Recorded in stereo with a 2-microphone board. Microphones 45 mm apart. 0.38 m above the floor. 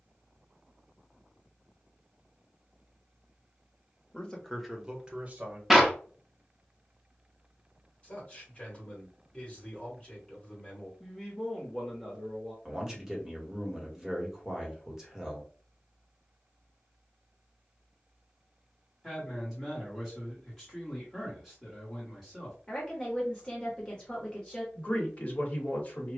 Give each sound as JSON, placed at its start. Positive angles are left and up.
{"t": 4.1, "sound": "a man speaking", "side_deg": 20, "distance_m": 0.9}
{"t": 5.7, "sound": "a clap", "side_deg": -5, "distance_m": 0.7}
{"t": 8.0, "sound": "a man speaking", "side_deg": 30, "distance_m": 1.4}
{"t": 11.0, "sound": "a man speaking", "side_deg": 5, "distance_m": 0.8}
{"t": 12.7, "sound": "a man speaking", "side_deg": -10, "distance_m": 1.1}
{"t": 19.0, "sound": "a man speaking", "side_deg": 5, "distance_m": 1.3}
{"t": 22.7, "sound": "a woman speaking", "side_deg": 20, "distance_m": 0.9}
{"t": 24.8, "sound": "a man speaking", "side_deg": 30, "distance_m": 1.3}